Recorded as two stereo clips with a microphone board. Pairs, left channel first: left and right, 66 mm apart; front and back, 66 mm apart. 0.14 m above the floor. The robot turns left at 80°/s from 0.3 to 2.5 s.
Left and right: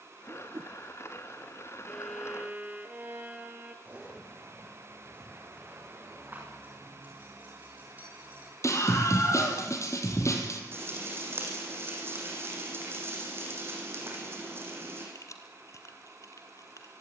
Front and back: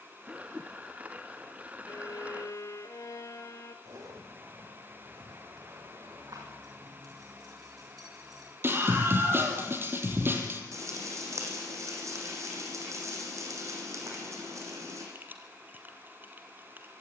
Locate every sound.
0.3 s a whoosh: 85° right, 0.7 m; by 0.7 s 120° right, 0.7 m
1.9 s a violin: 20° left, 3 m; by 3.8 s 30° right, 3 m
3.9 s a zipper: 155° right, 9 m
8.6 s a scream: 125° left, 5 m
10.7 s frying: 140° right, 7 m
15.2 s keys jangling: 120° left, 2.5 m